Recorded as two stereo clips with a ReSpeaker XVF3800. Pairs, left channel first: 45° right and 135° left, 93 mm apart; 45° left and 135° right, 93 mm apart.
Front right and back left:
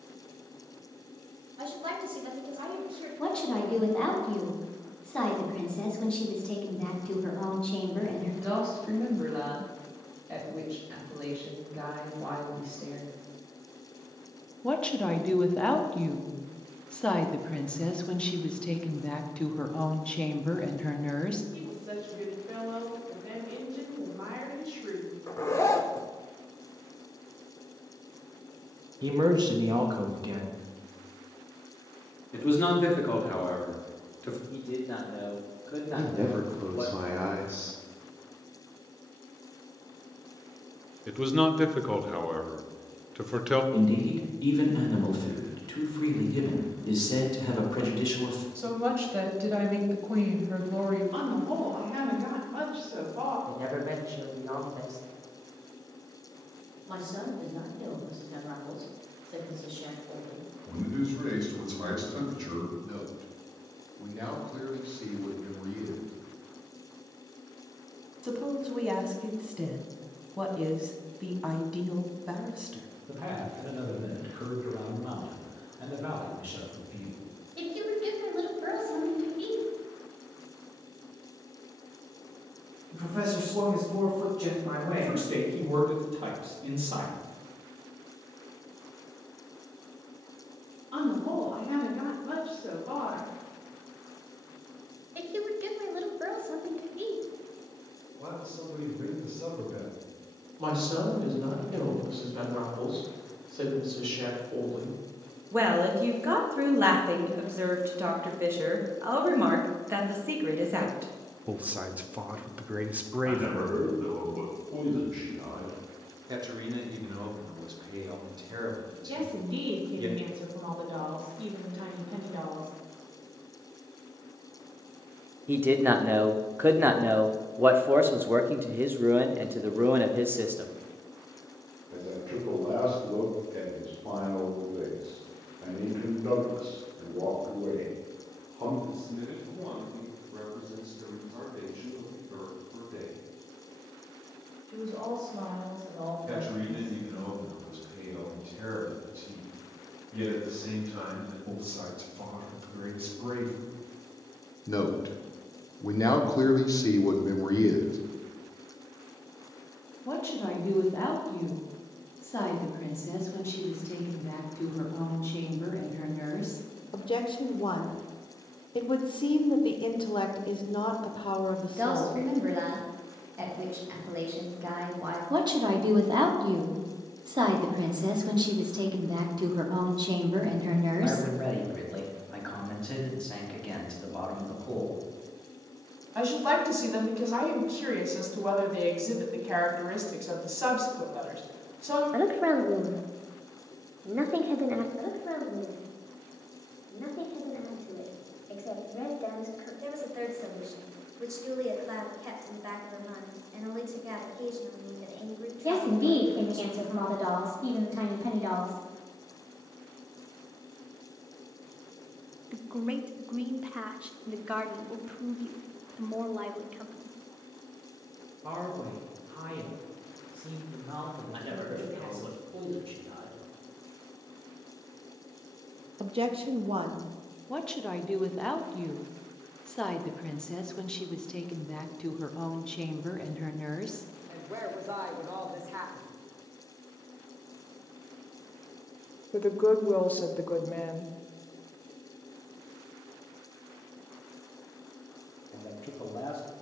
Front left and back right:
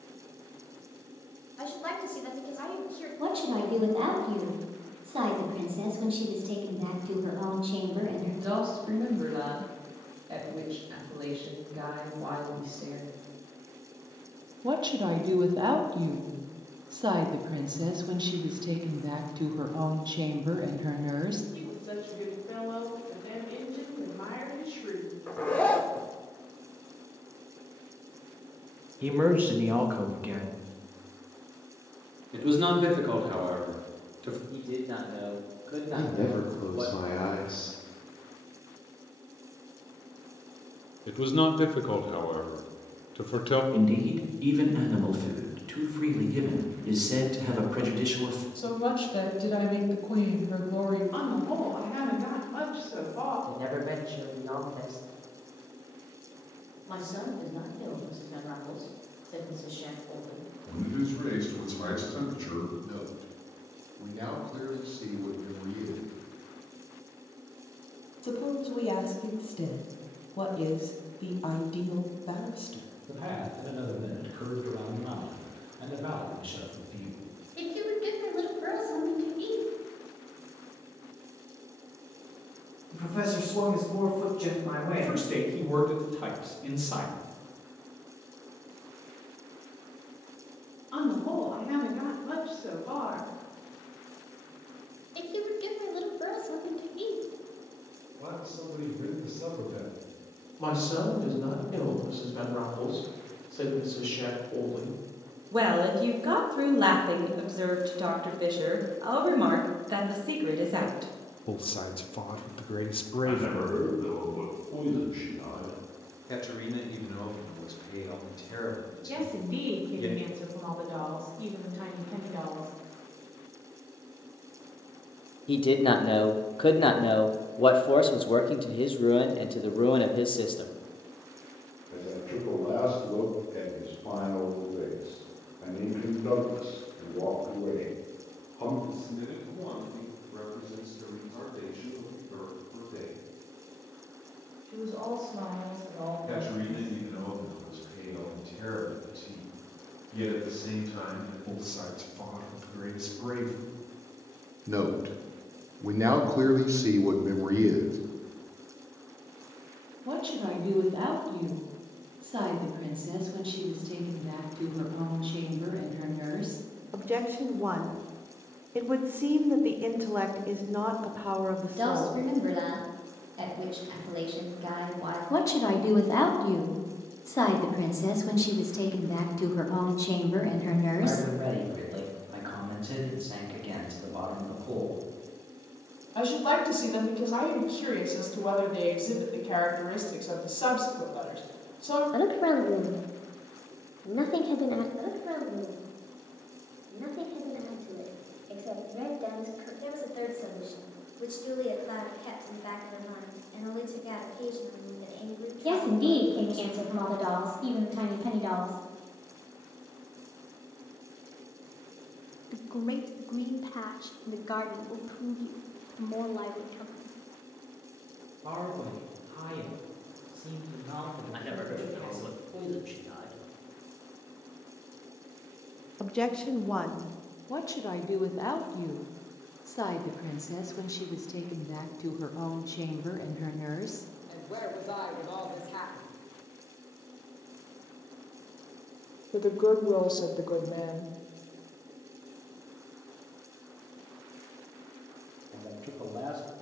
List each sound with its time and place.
1.6 s a woman speaking: 115° left, 1.4 m
3.2 s a woman speaking: 125° right, 1.4 m
8.4 s a woman speaking: 150° right, 1.9 m
14.6 s a woman speaking: 120° right, 0.6 m
21.5 s a woman speaking: 90° left, 2.5 m
25.3 s a zipper: 15° right, 0.5 m
29.0 s a man speaking: 160° left, 0.8 m
32.3 s a man speaking: 110° right, 1.1 m
34.5 s a man speaking: 110° right, 1.1 m
35.9 s a man speaking: 65° left, 0.6 m
41.1 s a man speaking: 50° left, 0.5 m
43.7 s a man speaking: 90° right, 1.2 m
48.5 s a woman speaking: 70° left, 1.2 m
51.1 s a woman speaking: 110° left, 2.5 m
53.5 s a woman speaking: 175° right, 1.0 m
56.9 s a woman speaking: 105° left, 3 m
60.7 s a man speaking: 95° left, 2.5 m
62.8 s a man speaking: 145° right, 1.6 m
68.2 s a woman speaking: 55° left, 1.0 m
73.1 s a man speaking: 155° right, 1.3 m
77.6 s a woman speaking: 115° left, 3 m
82.9 s a man speaking: 90° left, 3 m
85.0 s a man speaking: 135° left, 1.9 m
90.9 s a woman speaking: 120° left, 3 m
95.2 s a woman speaking: 65° left, 0.9 m
98.2 s a man speaking: 160° right, 2.5 m
100.6 s a woman speaking: 100° left, 2.5 m
105.5 s a woman speaking: 165° right, 1.0 m
111.5 s a man speaking: 60° left, 0.6 m
113.2 s a man speaking: 80° left, 1.6 m
116.3 s a man speaking: 90° left, 1.0 m
119.1 s a woman speaking: 160° left, 1.6 m
125.5 s a man speaking: 70° left, 0.5 m
131.9 s a man speaking: 100° left, 1.7 m
138.8 s a man speaking: 80° left, 2 m
144.7 s a woman speaking: 175° left, 1.3 m
146.3 s a man speaking: 80° left, 3 m
151.4 s a man speaking: 140° left, 1.7 m
154.7 s a man speaking: 85° right, 0.7 m
160.1 s a woman speaking: 105° right, 1.0 m
166.9 s a woman speaking: 65° right, 0.7 m
171.8 s a woman speaking: 160° right, 1.4 m
175.3 s a woman speaking: 100° left, 0.9 m
181.0 s a man speaking: 125° right, 1.7 m
186.2 s a woman speaking: 70° left, 1.5 m
192.1 s a woman speaking: 70° left, 0.6 m
195.0 s a woman speaking: 105° right, 1.2 m
199.8 s a woman speaking: 80° left, 1.3 m
205.6 s a woman speaking: 165° right, 1.8 m
212.5 s a woman speaking: 60° left, 0.5 m
218.4 s a man speaking: 155° right, 1.1 m
221.3 s a man speaking: 135° left, 1.4 m
226.0 s a woman speaking: 125° left, 0.5 m
227.5 s a woman speaking: 30° left, 0.5 m
234.3 s a woman speaking: 75° left, 0.9 m
239.3 s a woman speaking: 25° left, 0.5 m
245.5 s a man speaking: 100° right, 0.7 m